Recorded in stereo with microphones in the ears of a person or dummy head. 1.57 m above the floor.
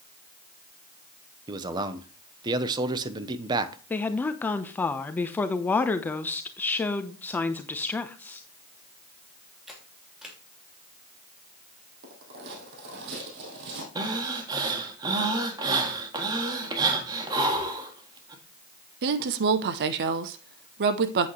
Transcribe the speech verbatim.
He was alone. The other soldiers had been beaten back. They had not gone far before the water ghost showed signs of distress. Fill into small pâté shells, rub with butter.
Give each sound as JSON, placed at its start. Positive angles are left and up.
{"t": 1.5, "sound": "a man speaking", "side_deg": -30, "distance_m": 0.9}
{"t": 3.9, "sound": "a woman speaking", "side_deg": 10, "distance_m": 0.8}
{"t": 9.7, "sound": "a camera shutter", "side_deg": -5, "distance_m": 3.0}
{"t": 12.0, "sound": "footsteps", "side_deg": -60, "distance_m": 3.0}
{"t": 13.9, "sound": "breathing", "side_deg": -25, "distance_m": 1.5}
{"t": 19.0, "sound": "a woman speaking", "side_deg": -65, "distance_m": 0.7}